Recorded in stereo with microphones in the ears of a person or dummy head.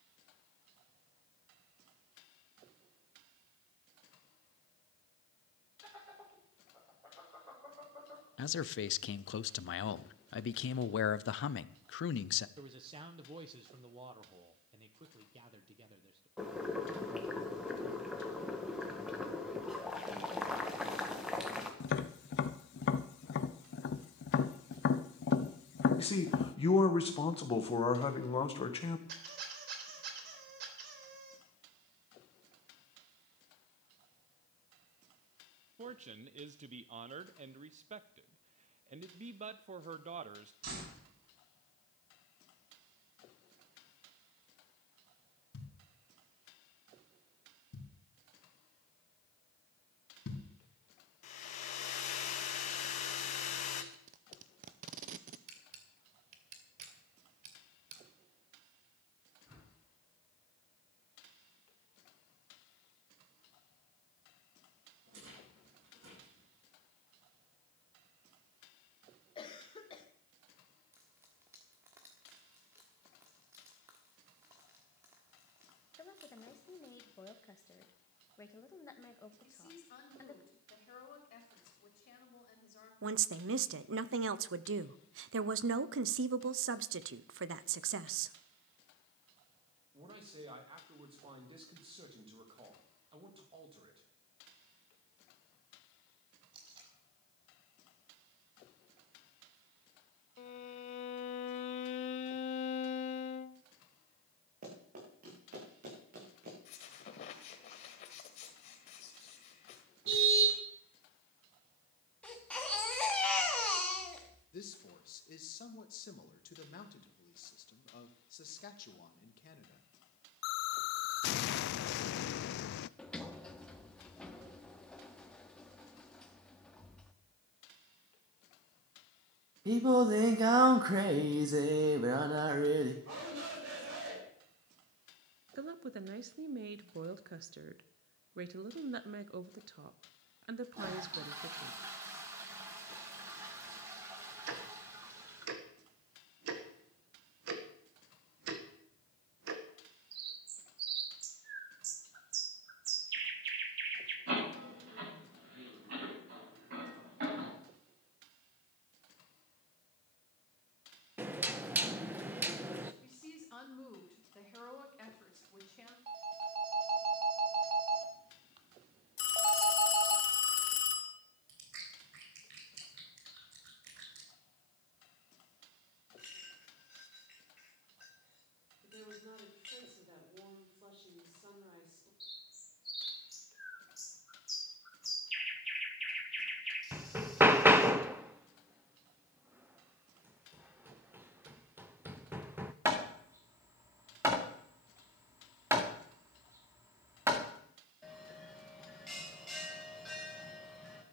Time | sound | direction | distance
5.8 | laughter | 20° right (ahead or behind) | 7.5 m
8.4 | a man speaking | 70° left (ahead or behind) | 0.8 m
12.6 | a man speaking | 35° right (ahead or behind) | 1.1 m
16.4 | boiling | 5° right (ahead or behind) | 2 m
21.8 | tapping | 60° left (ahead or behind) | 0.9 m
26.0 | a man speaking | 30° left (ahead or behind) | 1.8 m
29.1 | a squeak | 60° right (ahead or behind) | 3.5 m
35.8 | a man speaking | 40° right (ahead or behind) | 0.6 m
40.6 | a door slam | 55° right (ahead or behind) | 7.5 m
45.5 | a thud | 65° left (ahead or behind) | 3.5 m
51.2 | a hair dryer | 45° left (ahead or behind) | 1.6 m
53.9 | tape being pulled | 35° right (ahead or behind) | 0.6 m
55.5 | a camera shutter | 45° right (ahead or behind) | 2 m
59.5 | a whoosh | 15° right (ahead or behind) | 7.5 m
65.0 | a rattle | 75° right (ahead or behind) | 10 m
69.3 | a cough | 30° left (ahead or behind) | 1.6 m
70.9 | frying | 15° right (ahead or behind) | 1.3 m
76.0 | a woman speaking | 15° left (ahead or behind) | 2 m
79.4 | a woman speaking | 55° left (ahead or behind) | 4 m
83.0 | a woman speaking | 75° right (ahead or behind) | 0.9 m
89.9 | a man speaking | 30° right (ahead or behind) | 3 m
96.5 | tape being pulled | 35° right (ahead or behind) | 5.5 m
100.4 | a violin | 40° left (ahead or behind) | 0.5 m
104.6 | running footsteps | 50° right (ahead or behind) | 8 m
106.7 | a squeak | 35° left (ahead or behind) | 1.8 m
110.0 | a car horn | 70° right (ahead or behind) | 7 m
112.2 | a baby crying | 5° left (ahead or behind) | 2.5 m
114.5 | a man speaking | 50° left (ahead or behind) | 2.5 m
120.4 | an explosion | 60° left (ahead or behind) | 0.6 m
123.0 | a sliding door | 5° left (ahead or behind) | 1.5 m
129.7 | singing | 25° right (ahead or behind) | 1.2 m
133.0 | a shout | 85° right | 7.5 m
135.6 | a woman speaking | 60° right (ahead or behind) | 0.7 m
140.8 | a toilet flushing | 15° right (ahead or behind) | 1.8 m
144.5 | ticking | 75° right (ahead or behind) | 1.8 m
150.1 | a bird | 60° right (ahead or behind) | 1.9 m
154.3 | a door slam | 60° right (ahead or behind) | 10 m
161.2 | knocking | 10° right (ahead or behind) | 0.9 m
163.0 | a woman speaking | centre (ahead or behind) | 3.5 m
166.1 | a phone ringing | 35° right (ahead or behind) | 1.5 m
169.2 | a phone ringing | 70° left (ahead or behind) | 3.5 m
171.5 | chewing | 75° right (ahead or behind) | 4 m
176.2 | a clink | 5° right (ahead or behind) | 7.5 m
178.8 | a woman speaking | 30° right (ahead or behind) | 5 m
182.2 | a bird | centre (ahead or behind) | 2.5 m
186.9 | hammering | 10° right (ahead or behind) | 0.5 m
192.8 | hammering | 15° right (ahead or behind) | 2 m
198.0 | a bell | 5° right (ahead or behind) | 2.5 m